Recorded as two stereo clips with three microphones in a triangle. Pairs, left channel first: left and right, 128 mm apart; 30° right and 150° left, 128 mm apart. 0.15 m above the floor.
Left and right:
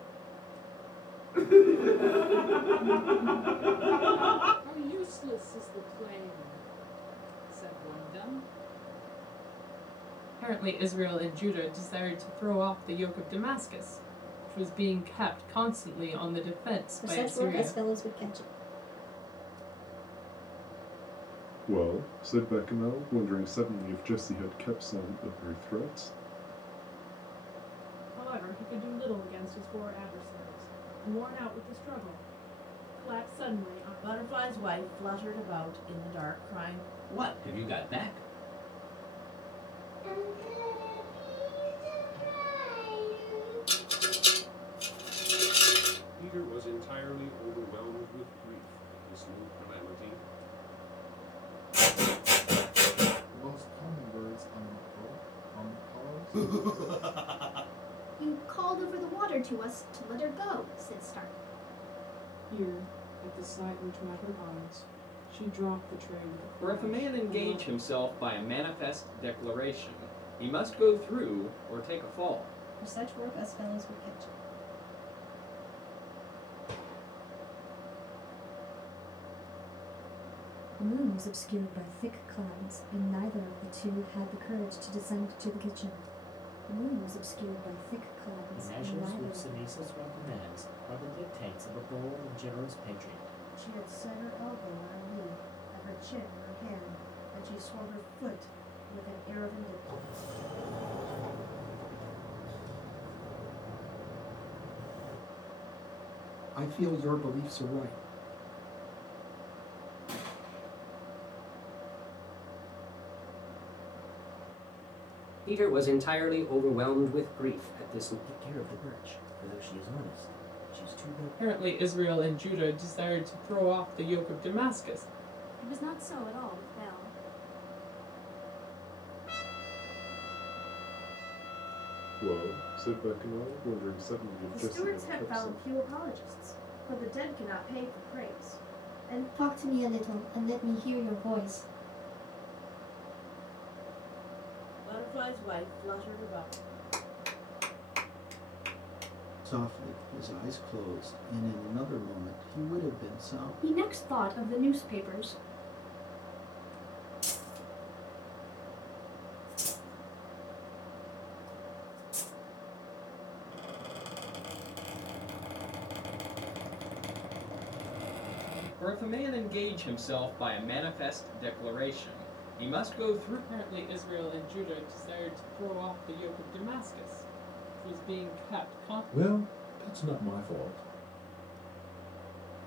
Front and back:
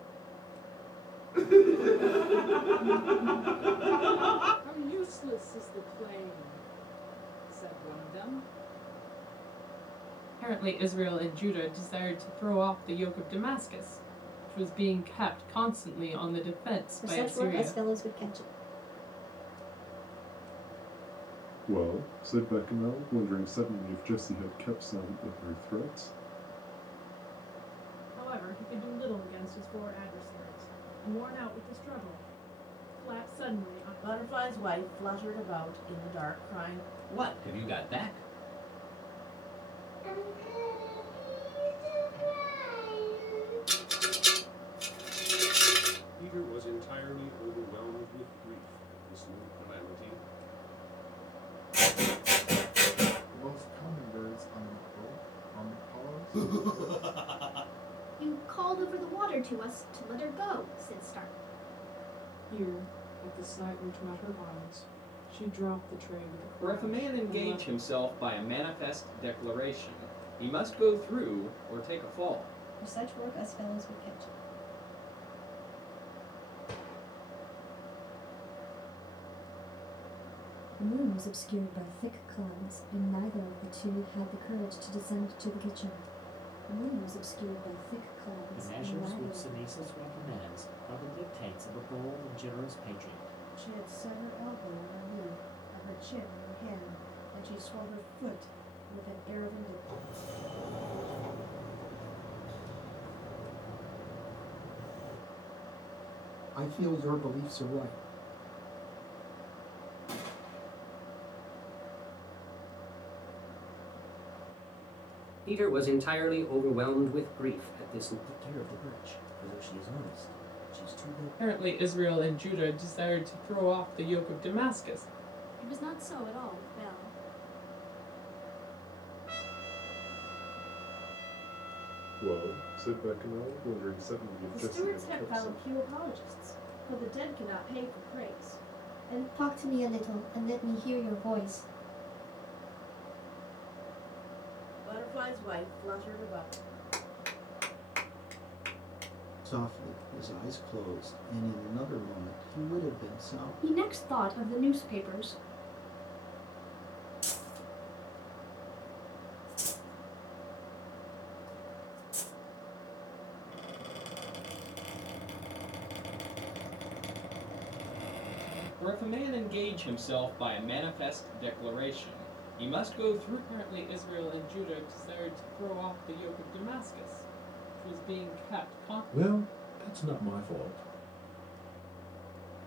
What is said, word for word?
How useless is the claim, said Wanda. Apparently Israel and Judah desired to throw off the yoke of Damascus, which was being kept constantly on the defense by Assyria. Such work as fellows would catch it. Well, said Bechamel, wondering suddenly if Jesse had kept some of her threats. However, he could do little against his four adversaries, and worn out with the struggle, collapsed suddenly on Butterfly's wife fluttered about in the dark, crying, "What have you got back?" Peter was entirely overwhelmed with grief at this new calamity. The most common words on the book, on the cause. You called over the water to us to let her go, said Stark. Here, at the sight which met her eyes, she dropped the tray with a crash. For if a man engage himself by a manifest declaration, he must go through or take a fall. For such work us fellows would catch it. The moon was obscured by thick clouds, and neither of the two had the courage to descend to the kitchen. The moon was obscured by thick clouds, the measures which Sinesus recommends are the dictates of a bold and generous patriot. She had set her elbow on her knee, and her chin in her hand, and she swung her foot with an air of indifference. I feel your beliefs are right. Peter was entirely overwhelmed with grief at this. Take care of the birch, for though she is honest, she's too big. Apparently Israel and Judah desired to throw off the yoke of Damascus. It was not so at all with Bel. Well, said Bechamel, wondering suddenly if Jesse. The stewards have found few apologists, for the dead cannot pay for praise. And talk to me a little, and let me hear your voice. Butterfly's wife fluttered about. Softly, his eyes closed, and in another moment he would have been sound. He next thought of the newspapers. For if a man engage himself by a manifest declaration, he must go through. Apparently Israel and Judah desired to throw off the yoke of Damascus, which was being kept constantly. Well, that's not my fault.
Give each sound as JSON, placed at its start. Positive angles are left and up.
{"t": 1.3, "sound": "laughter", "azimuth_deg": 55, "distance_m": 1.0}
{"t": 4.6, "sound": "a woman speaking", "azimuth_deg": -90, "distance_m": 2.0}
{"t": 10.4, "sound": "a woman speaking", "azimuth_deg": -90, "distance_m": 1.2}
{"t": 17.0, "sound": "a woman speaking", "azimuth_deg": 115, "distance_m": 2.0}
{"t": 21.7, "sound": "a man speaking", "azimuth_deg": 165, "distance_m": 1.3}
{"t": 28.2, "sound": "a woman speaking", "azimuth_deg": -75, "distance_m": 1.4}
{"t": 34.0, "sound": "a woman speaking", "azimuth_deg": -90, "distance_m": 2.5}
{"t": 37.1, "sound": "a man speaking", "azimuth_deg": -125, "distance_m": 1.4}
{"t": 40.0, "sound": "singing", "azimuth_deg": -95, "distance_m": 2.5}
{"t": 43.7, "sound": "a rattle", "azimuth_deg": 65, "distance_m": 0.7}
{"t": 46.2, "sound": "a man speaking", "azimuth_deg": -70, "distance_m": 2.5}
{"t": 51.7, "sound": "scissors", "azimuth_deg": -85, "distance_m": 2.5}
{"t": 53.3, "sound": "a man speaking", "azimuth_deg": -85, "distance_m": 3.0}
{"t": 56.3, "sound": "laughter", "azimuth_deg": -30, "distance_m": 1.4}
{"t": 58.2, "sound": "a woman speaking", "azimuth_deg": 80, "distance_m": 1.3}
{"t": 62.5, "sound": "a woman speaking", "azimuth_deg": -70, "distance_m": 2.0}
{"t": 66.6, "sound": "a man speaking", "azimuth_deg": 130, "distance_m": 1.4}
{"t": 72.8, "sound": "a woman speaking", "azimuth_deg": -70, "distance_m": 2.5}
{"t": 76.7, "sound": "a gunshot", "azimuth_deg": -85, "distance_m": 2.0}
{"t": 80.8, "sound": "a woman speaking", "azimuth_deg": -35, "distance_m": 1.3}
{"t": 86.7, "sound": "a woman speaking", "azimuth_deg": -40, "distance_m": 1.4}
{"t": 88.5, "sound": "a man speaking", "azimuth_deg": -130, "distance_m": 2.0}
{"t": 93.6, "sound": "a woman speaking", "azimuth_deg": 145, "distance_m": 1.8}
{"t": 99.9, "sound": "a sliding door", "azimuth_deg": -50, "distance_m": 1.4}
{"t": 106.5, "sound": "a man speaking", "azimuth_deg": 180, "distance_m": 1.4}
{"t": 110.1, "sound": "a gunshot", "azimuth_deg": -85, "distance_m": 1.9}
{"t": 115.5, "sound": "a man speaking", "azimuth_deg": 90, "distance_m": 1.2}
{"t": 118.3, "sound": "a man speaking", "azimuth_deg": 25, "distance_m": 1.2}
{"t": 121.4, "sound": "a woman speaking", "azimuth_deg": -75, "distance_m": 2.5}
{"t": 125.6, "sound": "a woman speaking", "azimuth_deg": 65, "distance_m": 1.0}
{"t": 129.3, "sound": "a trumpet", "azimuth_deg": 105, "distance_m": 1.8}
{"t": 132.2, "sound": "a man speaking", "azimuth_deg": 90, "distance_m": 1.4}
{"t": 134.5, "sound": "a woman speaking", "azimuth_deg": 155, "distance_m": 1.6}
{"t": 139.3, "sound": "a woman speaking", "azimuth_deg": -70, "distance_m": 2.5}
{"t": 144.9, "sound": "a woman speaking", "azimuth_deg": 95, "distance_m": 1.9}
{"t": 146.5, "sound": "a clap", "azimuth_deg": -100, "distance_m": 1.6}
{"t": 149.4, "sound": "a man speaking", "azimuth_deg": -65, "distance_m": 1.7}
{"t": 153.6, "sound": "a woman speaking", "azimuth_deg": -110, "distance_m": 1.4}
{"t": 157.2, "sound": "crumpling", "azimuth_deg": -100, "distance_m": 2.5}
{"t": 163.5, "sound": "a squeak", "azimuth_deg": -45, "distance_m": 1.0}
{"t": 168.8, "sound": "a man speaking", "azimuth_deg": 145, "distance_m": 1.7}
{"t": 173.5, "sound": "a woman speaking", "azimuth_deg": -60, "distance_m": 2.5}
{"t": 179.1, "sound": "a man speaking", "azimuth_deg": 115, "distance_m": 1.8}